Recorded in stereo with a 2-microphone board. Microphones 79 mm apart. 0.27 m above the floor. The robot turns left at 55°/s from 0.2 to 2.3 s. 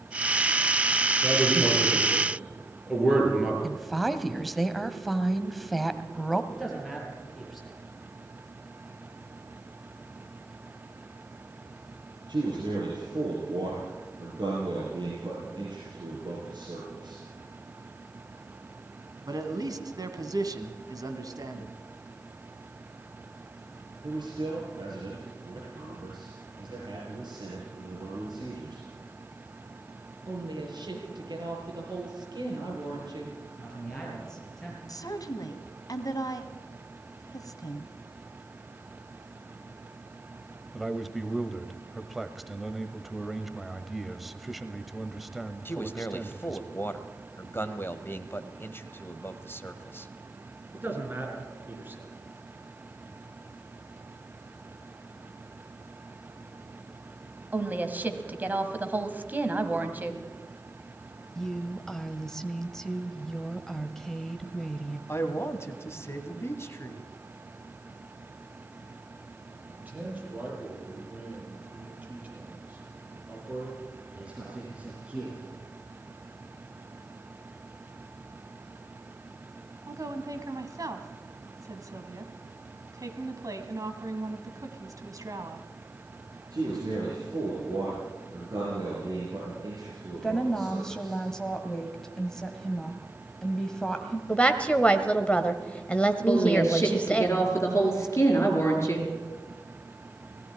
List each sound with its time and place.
1.2 s a woman speaking: 115° right, 6.5 m; by 3.5 s 175° right, 6.5 m
3.6 s a woman speaking: centre (ahead or behind), 1.4 m
6.5 s a man speaking: centre (ahead or behind), 6 m
12.3 s a man speaking: 80° right, 5.5 m
19.3 s a man speaking: 55° right (ahead or behind), 1.9 m
24.0 s a man speaking: 75° right (ahead or behind), 5 m
30.3 s a woman speaking: 75° right (ahead or behind), 7 m
33.6 s a man speaking: 5° left (ahead or behind), 6.5 m
34.9 s a woman speaking: 55° left (ahead or behind), 1.9 m
40.7 s a man speaking: centre (ahead or behind), 1.2 m
45.6 s a man speaking: 30° left (ahead or behind), 1.1 m
50.7 s a man speaking: 25° right (ahead or behind), 4.5 m
57.5 s a woman speaking: 25° right (ahead or behind), 1.9 m
61.4 s a woman speaking: 5° left (ahead or behind), 1.1 m
65.1 s a man speaking: 35° left (ahead or behind), 1.8 m
69.7 s a man speaking: 20° right (ahead or behind), 8 m
74.1 s a man speaking: 15° right (ahead or behind), 4 m
79.9 s a woman speaking: 50° right (ahead or behind), 2.0 m
86.5 s a man speaking: 60° right (ahead or behind), 6 m
90.2 s a woman speaking: 5° left (ahead or behind), 1.5 m
94.3 s a woman speaking: 15° left (ahead or behind), 1.1 m
96.3 s a woman speaking: 35° left (ahead or behind), 5 m